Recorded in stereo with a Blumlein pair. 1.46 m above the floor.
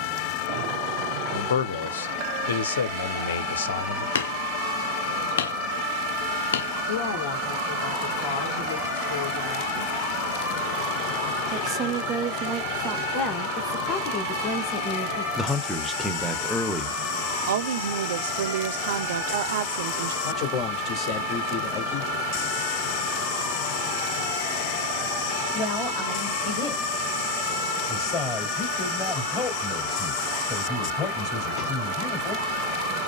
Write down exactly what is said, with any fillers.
Burgos. It is said many made the sign. We all want like some grave white fox. Well, it's the property that Glenn sent me. The hunters came back early. All these motives for Lear's conduct are absent in much obliged, he said briefly to Ike. Well, um, you did. Besides, he could not help noticing, because the acquaintance was extremely beautiful.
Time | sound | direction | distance
1.3 | a man speaking | 65° left | 0.7 m
4.2 | hammering | 65° left | 0.6 m
6.9 | a woman speaking | 55° left | 1.6 m
11.5 | a woman speaking | 30° right | 0.7 m
13.1 | a woman speaking | 30° left | 1.2 m
15.4 | a man speaking | straight ahead | 0.9 m
17.5 | a woman speaking | 60° right | 0.5 m
20.2 | a man speaking | 30° left | 1.7 m
25.5 | a woman speaking | 20° left | 2.5 m
27.9 | a man speaking | 20° left | 3 m